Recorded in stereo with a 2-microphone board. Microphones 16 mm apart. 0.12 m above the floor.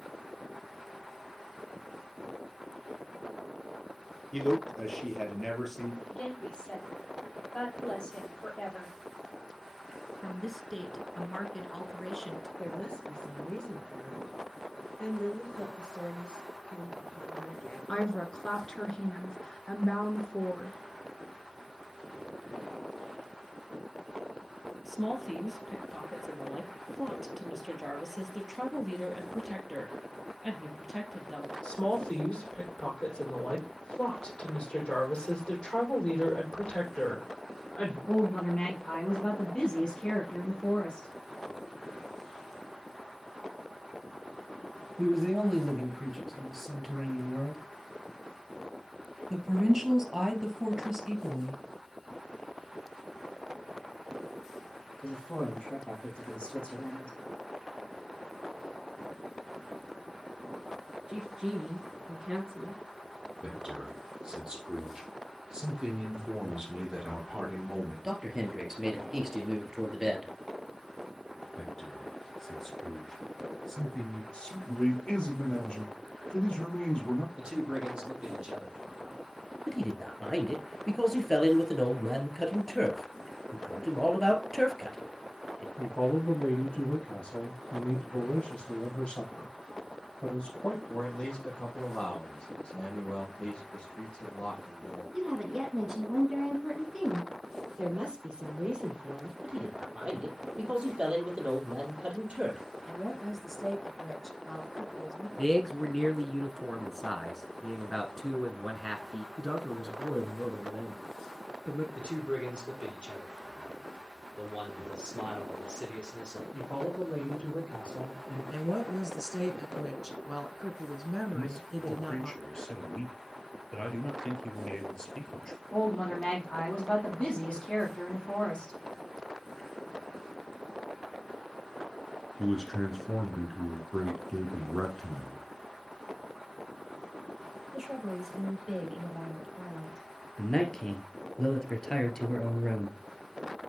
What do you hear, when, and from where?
4.3 s a man speaking: 10° left (ahead or behind), 2.5 m
6.0 s a woman speaking: 65° left (ahead or behind), 4 m
10.2 s a woman speaking: 5° left (ahead or behind), 1.3 m
12.6 s a woman speaking: 55° left (ahead or behind), 2.5 m
17.9 s a woman speaking: 40° left (ahead or behind), 1.4 m
24.9 s a woman speaking: centre (ahead or behind), 2 m
31.6 s a woman speaking: 70° left (ahead or behind), 4.5 m
38.1 s a woman speaking: 65° left (ahead or behind), 2.5 m
45.0 s a man speaking: centre (ahead or behind), 3 m
49.3 s a woman speaking: 25° right (ahead or behind), 1.9 m
55.0 s a woman speaking: 75° left (ahead or behind), 4 m
61.1 s a woman speaking: 45° right (ahead or behind), 1.9 m
63.4 s a man speaking: 40° right (ahead or behind), 3.5 m
68.0 s a man speaking: 20° right (ahead or behind), 2.5 m
71.6 s a man speaking: 25° left (ahead or behind), 2 m
74.3 s a man speaking: 60° left (ahead or behind), 3.5 m
77.4 s a man speaking: 45° right (ahead or behind), 3.5 m
79.7 s a man speaking: 15° left (ahead or behind), 1.9 m
85.8 s a man speaking: 65° left (ahead or behind), 4 m
90.9 s a man speaking: 70° left (ahead or behind), 4.5 m
95.1 s a woman speaking: 35° right (ahead or behind), 1.8 m
97.8 s a woman speaking: 60° right (ahead or behind), 3.5 m
99.4 s a man speaking: 70° right (ahead or behind), 3 m
102.8 s a woman speaking: 10° left (ahead or behind), 1.6 m
105.4 s a man speaking: 10° left (ahead or behind), 1.1 m
109.4 s a man speaking: 20° right (ahead or behind), 1.4 m
112.0 s a man speaking: 60° right (ahead or behind), 3 m
116.5 s a man speaking: 70° left (ahead or behind), 4.5 m
118.5 s a woman speaking: 15° right (ahead or behind), 1.1 m
121.3 s a man speaking: 40° left (ahead or behind), 2 m
125.7 s a woman speaking: 70° left (ahead or behind), 4 m
132.4 s a man speaking: 5° left (ahead or behind), 1.4 m
137.7 s a woman speaking: 25° right (ahead or behind), 3 m
140.4 s a man speaking: 30° left (ahead or behind), 2.0 m